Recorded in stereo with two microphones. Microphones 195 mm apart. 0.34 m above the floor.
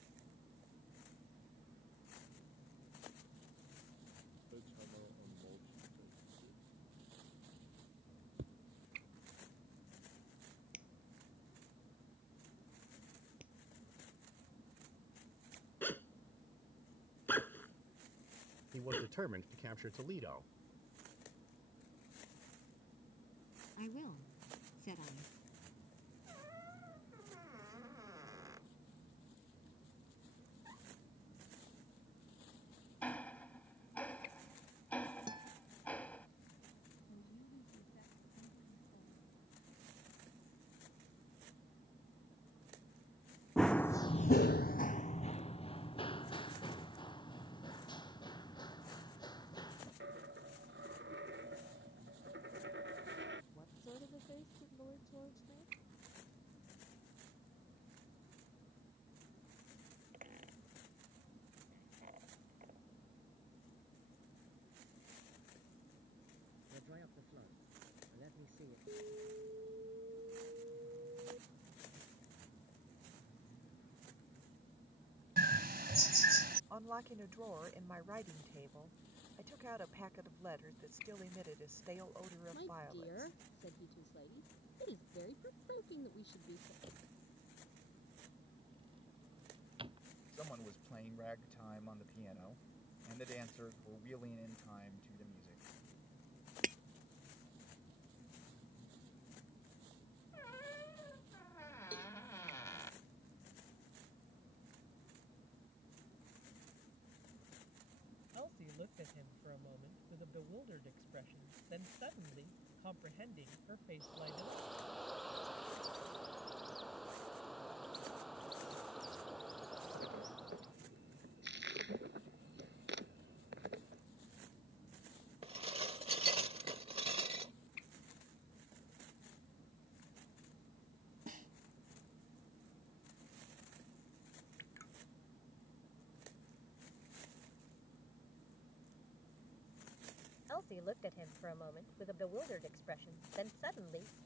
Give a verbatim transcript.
He was determined to capture Toledo. I will, said I. Dry up the flood and let me see it. Unlocking a drawer in my writing table, I took out a packet of letters that still emitted a stale odor of my violets. My dear, said he to his lady, it is very provoking that we should be so... Someone was playing ragtime on the piano, and the dancers were wheeling in time to the music. Elsie looked at him for a moment with a bewildered expression, then suddenly, comprehending, her face lighted up. Elsie looked at him for a moment with a bewildered expression, then suddenly,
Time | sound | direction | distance
4.5 | hammering | 85° right | ?
10.7 | a finger snap | 5° right (ahead or behind) | ?
15.8 | a zipper | 10° left (ahead or behind) | ?
18.7 | a man speaking | 20° right (ahead or behind) | ?
23.8 | a woman speaking | 45° left (ahead or behind) | ?
26.3 | a squeak | 15° right (ahead or behind) | ?
33.0 | ticking | 10° left (ahead or behind) | ?
35.3 | a guitar | 25° right (ahead or behind) | ?
37.1 | a woman speaking | 60° left (ahead or behind) | ?
43.6 | running footsteps | centre (ahead or behind) | ?
50.0 | a dropped coin | 70° right (ahead or behind) | ?
53.5 | a woman speaking | 15° left (ahead or behind) | ?
60.1 | a squeak | 40° right (ahead or behind) | ?
66.7 | a man speaking | 80° right | ?
68.9 | an alarm | 60° right (ahead or behind) | ?
75.4 | a bird | 55° right (ahead or behind) | ?
76.7 | a woman speaking | 10° right (ahead or behind) | ?
82.5 | a woman speaking | 65° left (ahead or behind) | ?
86.8 | a drawer | 25° right (ahead or behind) | ?
90.3 | a man speaking | 5° left (ahead or behind) | ?
96.6 | breaking glass | 45° right (ahead or behind) | ?
100.3 | a squeak | 15° left (ahead or behind) | ?
101.9 | a cowbell | 10° right (ahead or behind) | ?
108.3 | a woman speaking | 50° right (ahead or behind) | ?
114.0 | a bird | centre (ahead or behind) | ?
119.9 | a splash | 65° right (ahead or behind) | ?
125.4 | dishes clattering | 30° right (ahead or behind) | ?
131.3 | a snare drum | 45° right (ahead or behind) | ?
134.6 | dripping | 15° left (ahead or behind) | ?
140.5 | a woman speaking | 15° left (ahead or behind) | ?